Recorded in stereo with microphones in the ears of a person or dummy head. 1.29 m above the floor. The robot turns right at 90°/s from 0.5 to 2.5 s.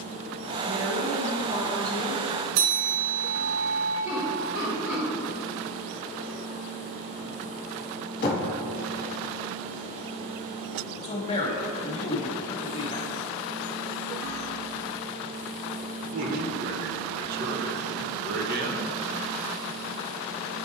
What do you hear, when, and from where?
0.6 s a woman speaking: 130° right, 1.9 m; by 2.2 s 10° left, 1.9 m
2.5 s a bell: 85° right, 2 m
4.0 s laughter: 10° right (ahead or behind), 2.5 m
8.2 s knocking: 55° left (ahead or behind), 1.8 m
11.0 s a man speaking: 35° left (ahead or behind), 1.3 m
16.1 s a man speaking: 50° right (ahead or behind), 0.9 m